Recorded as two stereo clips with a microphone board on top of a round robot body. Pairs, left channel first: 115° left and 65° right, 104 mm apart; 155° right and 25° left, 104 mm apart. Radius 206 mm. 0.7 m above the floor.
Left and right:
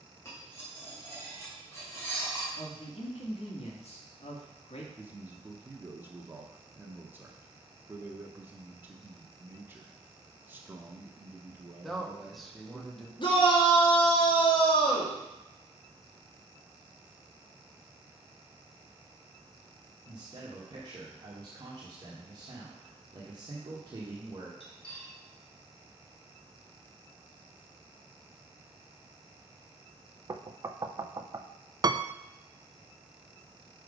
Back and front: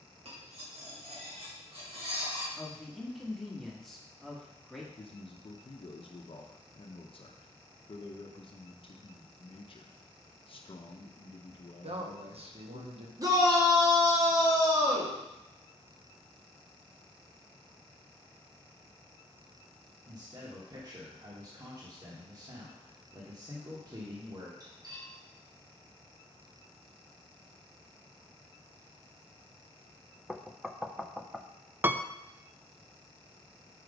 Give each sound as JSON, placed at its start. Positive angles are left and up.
{"t": 0.2, "sound": "cutlery clinking", "azimuth_deg": 50, "distance_m": 3.0}
{"t": 2.6, "sound": "a woman speaking", "azimuth_deg": 115, "distance_m": 1.9}
{"t": 5.0, "sound": "a man speaking", "azimuth_deg": -135, "distance_m": 0.9}
{"t": 11.8, "sound": "a man speaking", "azimuth_deg": 25, "distance_m": 1.5}
{"t": 13.2, "sound": "a shout", "azimuth_deg": 75, "distance_m": 2.0}
{"t": 20.1, "sound": "a man speaking", "azimuth_deg": -25, "distance_m": 1.5}
{"t": 24.6, "sound": "cutlery clinking", "azimuth_deg": 75, "distance_m": 1.9}
{"t": 30.3, "sound": "knocking", "azimuth_deg": -70, "distance_m": 0.8}
{"t": 31.8, "sound": "a piano", "azimuth_deg": -40, "distance_m": 0.6}